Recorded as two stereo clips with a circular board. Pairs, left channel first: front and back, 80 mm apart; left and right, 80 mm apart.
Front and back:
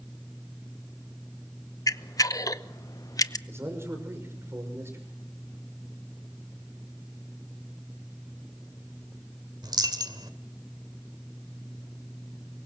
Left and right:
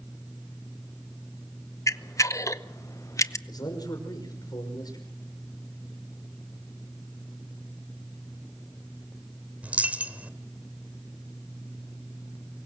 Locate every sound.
1.9 s a camera shutter: 45° left, 0.7 m
3.5 s a man speaking: 125° left, 5.5 m
9.6 s a dropped coin: 160° right, 1.9 m